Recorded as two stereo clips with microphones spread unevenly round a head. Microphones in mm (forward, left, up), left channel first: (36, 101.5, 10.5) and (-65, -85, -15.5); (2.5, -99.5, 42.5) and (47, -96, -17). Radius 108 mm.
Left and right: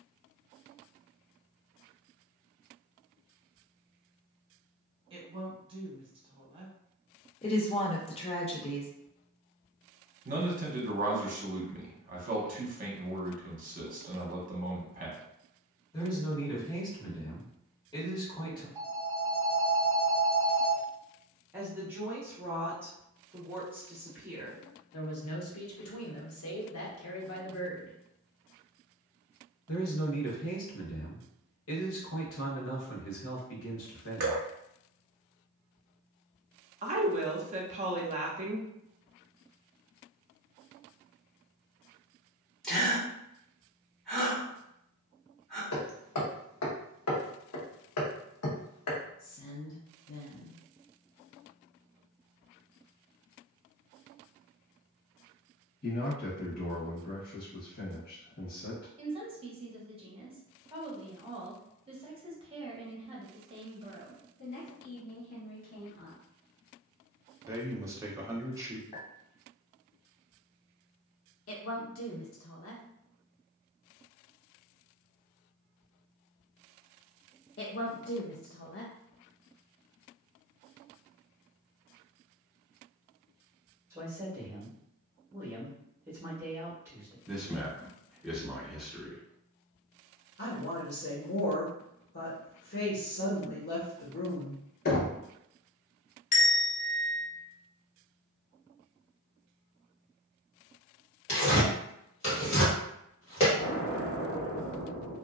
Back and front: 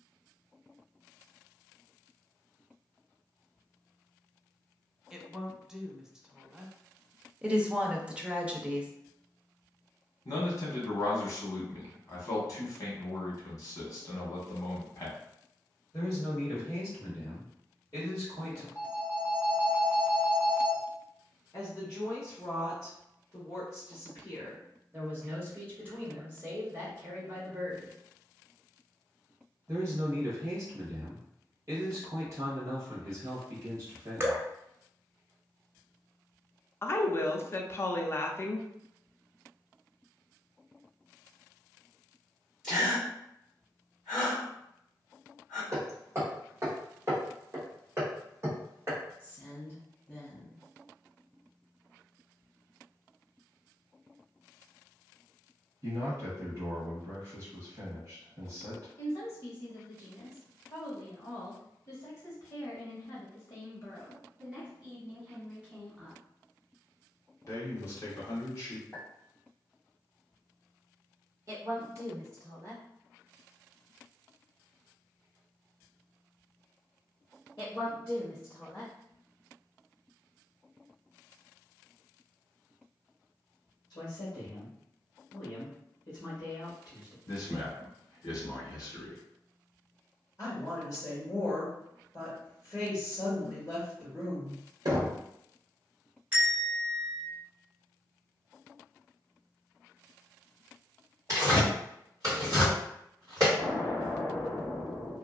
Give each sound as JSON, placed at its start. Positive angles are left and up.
{"t": 5.1, "sound": "a woman speaking", "azimuth_deg": -55, "distance_m": 0.8}
{"t": 7.4, "sound": "a woman speaking", "azimuth_deg": -5, "distance_m": 0.6}
{"t": 10.2, "sound": "a man speaking", "azimuth_deg": -165, "distance_m": 1.0}
{"t": 15.9, "sound": "a man speaking", "azimuth_deg": 130, "distance_m": 1.6}
{"t": 18.8, "sound": "a phone ringing", "azimuth_deg": 165, "distance_m": 1.6}
{"t": 21.5, "sound": "a woman speaking", "azimuth_deg": 160, "distance_m": 1.1}
{"t": 24.9, "sound": "a man speaking", "azimuth_deg": 40, "distance_m": 0.8}
{"t": 29.7, "sound": "a man speaking", "azimuth_deg": 35, "distance_m": 0.9}
{"t": 34.2, "sound": "dripping", "azimuth_deg": -80, "distance_m": 0.8}
{"t": 36.8, "sound": "a woman speaking", "azimuth_deg": -85, "distance_m": 0.6}
{"t": 42.6, "sound": "a gasp", "azimuth_deg": 145, "distance_m": 1.8}
{"t": 45.7, "sound": "hammering", "azimuth_deg": 45, "distance_m": 0.7}
{"t": 49.2, "sound": "a woman speaking", "azimuth_deg": 40, "distance_m": 0.6}
{"t": 55.8, "sound": "a man speaking", "azimuth_deg": 10, "distance_m": 0.9}
{"t": 59.0, "sound": "a woman speaking", "azimuth_deg": 180, "distance_m": 1.1}
{"t": 64.4, "sound": "a woman speaking", "azimuth_deg": 15, "distance_m": 1.0}
{"t": 67.4, "sound": "a man speaking", "azimuth_deg": 165, "distance_m": 0.8}
{"t": 68.9, "sound": "a clink", "azimuth_deg": 120, "distance_m": 2.0}
{"t": 71.5, "sound": "a woman speaking", "azimuth_deg": 40, "distance_m": 0.8}
{"t": 77.6, "sound": "a woman speaking", "azimuth_deg": 100, "distance_m": 0.5}
{"t": 83.9, "sound": "a man speaking", "azimuth_deg": 170, "distance_m": 1.2}
{"t": 87.2, "sound": "a man speaking", "azimuth_deg": 155, "distance_m": 1.2}
{"t": 90.4, "sound": "a woman speaking", "azimuth_deg": 100, "distance_m": 1.4}
{"t": 94.8, "sound": "knocking", "azimuth_deg": 25, "distance_m": 0.7}
{"t": 96.3, "sound": "a bell", "azimuth_deg": 110, "distance_m": 0.6}
{"t": 101.3, "sound": "tearing paper", "azimuth_deg": 105, "distance_m": 1.5}
{"t": 103.6, "sound": "an explosion", "azimuth_deg": 105, "distance_m": 1.4}